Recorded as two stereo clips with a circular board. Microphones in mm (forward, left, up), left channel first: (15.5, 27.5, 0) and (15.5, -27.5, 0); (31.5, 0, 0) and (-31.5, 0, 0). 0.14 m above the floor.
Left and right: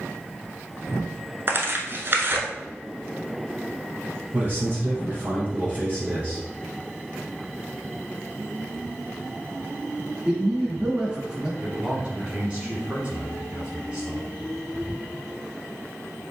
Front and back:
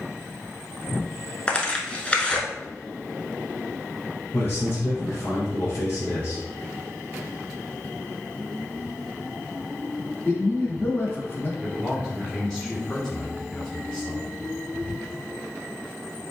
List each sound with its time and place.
1.5 s tearing paper: 60° right, 0.8 m
4.3 s a man speaking: 45° right, 1.8 m
10.2 s a man speaking: 20° right, 1.7 m
11.6 s a man speaking: 60° right, 1.2 m